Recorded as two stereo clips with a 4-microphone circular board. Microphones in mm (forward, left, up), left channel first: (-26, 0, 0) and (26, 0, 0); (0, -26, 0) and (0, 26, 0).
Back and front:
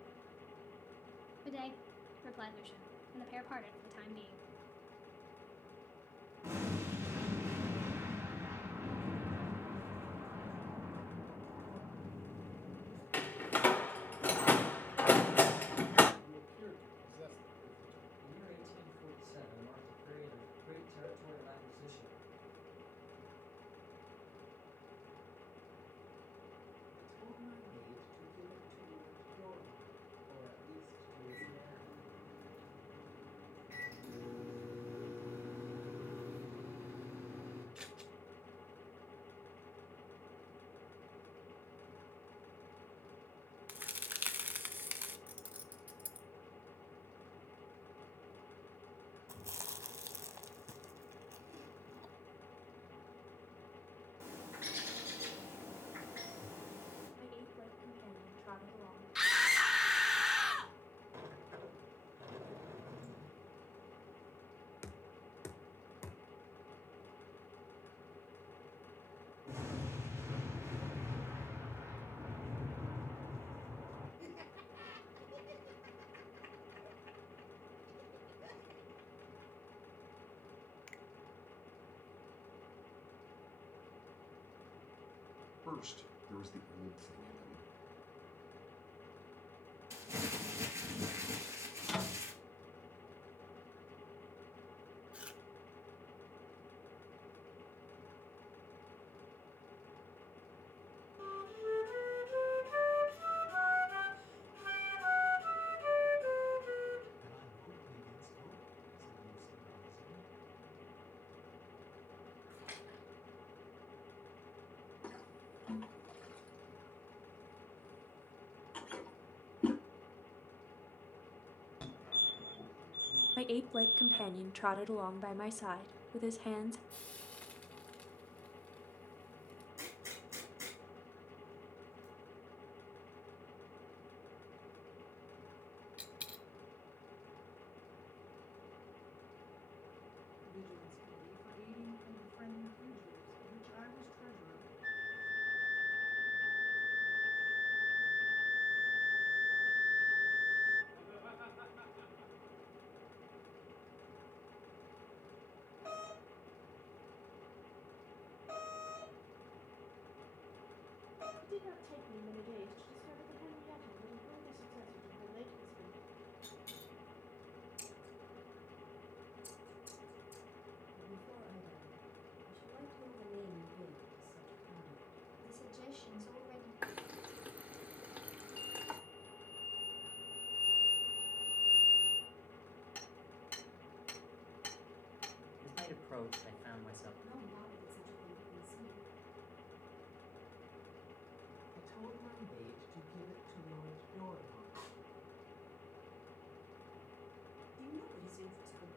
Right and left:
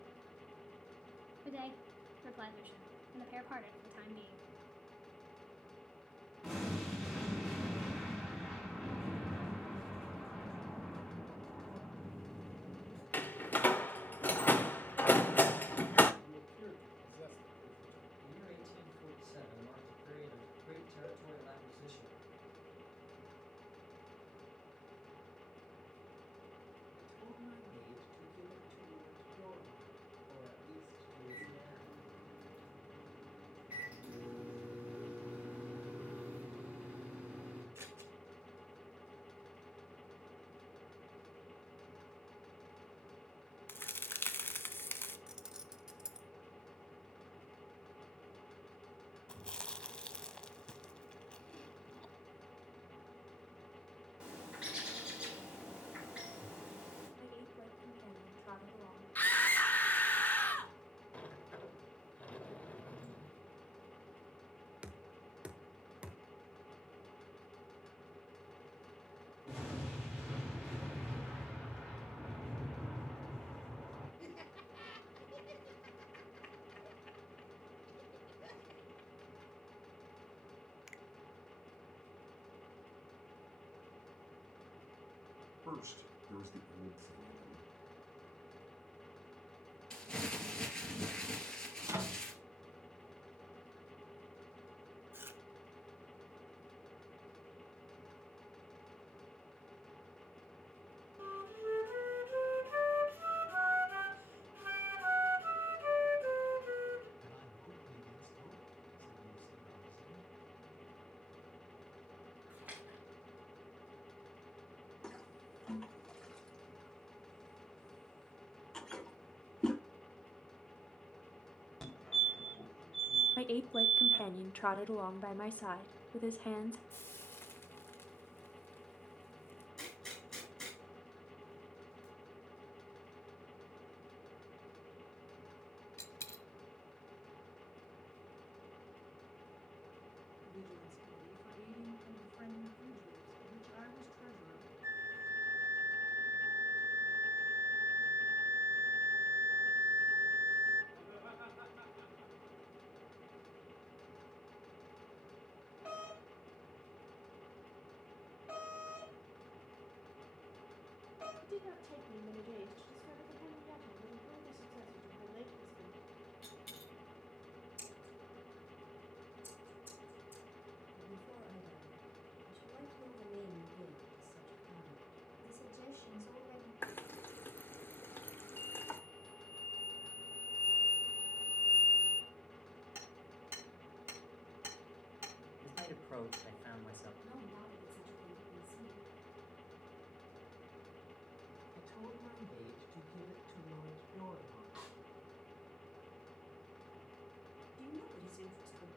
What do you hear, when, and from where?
1.4 s a woman speaking: 100° left, 1.4 m
6.4 s an explosion: 5° left, 4.5 m
13.1 s a door slam: 135° right, 0.9 m
16.2 s a man speaking: 50° right, 2 m
18.2 s a man speaking: 5° right, 7 m
21.0 s a cowbell: straight behind, 1.0 m
27.0 s a woman speaking: 10° left, 7 m
31.3 s a microwave: 25° left, 4.5 m
37.8 s scissors: 70° left, 2 m
43.7 s a crack: 50° right, 0.9 m
45.3 s keys jangling: 25° left, 0.7 m
49.3 s chewing: 20° right, 0.7 m
54.2 s a bird: 20° left, 4 m
57.2 s a woman speaking: 125° right, 2 m
59.1 s a scream: 75° right, 1.6 m
61.1 s a sliding door: 30° right, 0.7 m
64.8 s knocking: 155° left, 0.8 m
69.5 s an explosion: 5° left, 7.5 m
74.2 s laughter: 15° right, 2.5 m
80.9 s a finger snap: 155° left, 0.6 m
85.7 s a man speaking: 75° left, 3 m
89.9 s crumpling: 15° right, 2 m
91.8 s a door slam: 90° left, 3 m
95.1 s chewing: 60° left, 0.8 m
101.2 s a flute: 40° left, 1.7 m
107.2 s a man speaking: 150° right, 3.5 m
112.5 s a splash: 30° left, 5.5 m
115.0 s a toilet flushing: 155° right, 0.7 m
121.8 s a fire alarm: 160° right, 1.8 m
123.4 s a woman speaking: 95° right, 0.8 m
126.9 s frying: 125° right, 1.3 m
129.8 s a gunshot: 5° right, 7 m
136.0 s a dropped coin: 65° right, 0.9 m
140.4 s a woman speaking: straight behind, 1.2 m
144.8 s a flute: 70° left, 0.7 m
150.9 s laughter: 40° left, 4.5 m
155.8 s a doorbell: 25° left, 5 m
161.4 s a woman speaking: 10° left, 1.4 m
166.4 s a dropped coin: straight behind, 3 m
167.8 s scissors: 45° left, 5 m
171.0 s a woman speaking: straight ahead, 2.0 m
175.4 s a woman speaking: 110° right, 1.9 m
176.8 s a running tap: 55° right, 0.6 m
178.6 s an explosion: 135° right, 2 m
182.9 s hammering: 130° left, 4 m
185.6 s a man speaking: 135° right, 1.9 m
187.2 s a woman speaking: 15° left, 6.5 m
191.7 s a woman speaking: 155° right, 3 m
194.8 s a snare drum: 15° left, 4.5 m
197.8 s a woman speaking: 10° right, 3.5 m